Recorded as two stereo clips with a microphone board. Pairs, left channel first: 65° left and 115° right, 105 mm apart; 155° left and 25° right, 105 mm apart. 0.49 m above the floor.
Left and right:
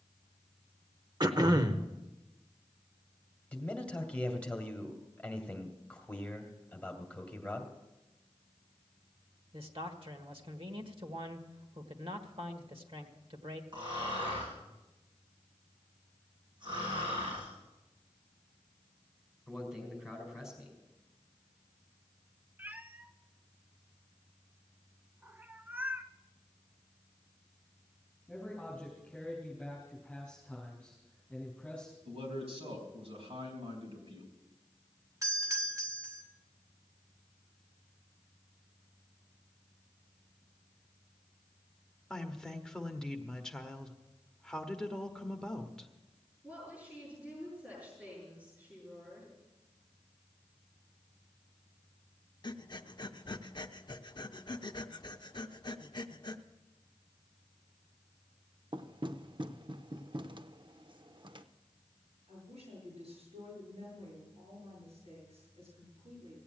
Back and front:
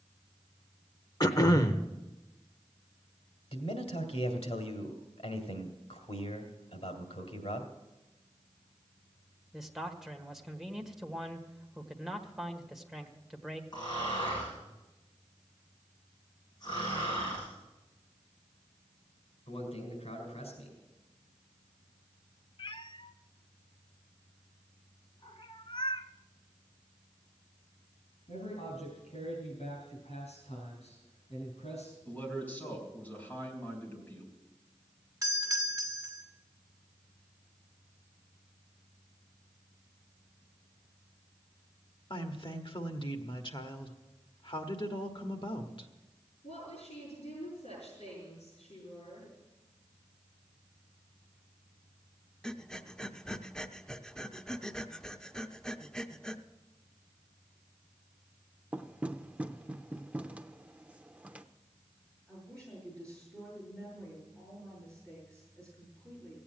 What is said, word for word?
Did Minataki ever tell you anything queer about Mukoki, Rob? This doctrine was convenient to one who could not find the strength to break. The one thing the crowd requested. Every object carried you back to past times and impressed. The letter itself was a high-minded appeal. I am thankful indeed, my child. How did it all come about? What was she to do with such things? She roared. I wish I could destroy the memory of all my mistakes as completely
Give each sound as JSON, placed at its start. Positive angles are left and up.
{"t": 1.2, "sound": "throat clearing", "azimuth_deg": -155, "distance_m": 0.8}
{"t": 3.5, "sound": "a man speaking", "azimuth_deg": 145, "distance_m": 2.0}
{"t": 9.5, "sound": "a man speaking", "azimuth_deg": -110, "distance_m": 1.5}
{"t": 13.7, "sound": "snoring", "azimuth_deg": -155, "distance_m": 9.5}
{"t": 19.5, "sound": "a man speaking", "azimuth_deg": 165, "distance_m": 5.0}
{"t": 22.6, "sound": "a cat meowing", "azimuth_deg": 180, "distance_m": 0.6}
{"t": 28.3, "sound": "a man speaking", "azimuth_deg": 145, "distance_m": 5.0}
{"t": 32.0, "sound": "a man speaking", "azimuth_deg": -130, "distance_m": 4.0}
{"t": 35.2, "sound": "a doorbell", "azimuth_deg": -70, "distance_m": 2.0}
{"t": 42.1, "sound": "a woman speaking", "azimuth_deg": 150, "distance_m": 1.4}
{"t": 46.4, "sound": "a woman speaking", "azimuth_deg": 175, "distance_m": 7.0}
{"t": 52.4, "sound": "breathing", "azimuth_deg": 75, "distance_m": 0.6}
{"t": 58.7, "sound": "knocking", "azimuth_deg": -95, "distance_m": 0.6}
{"t": 62.3, "sound": "a woman speaking", "azimuth_deg": -125, "distance_m": 8.0}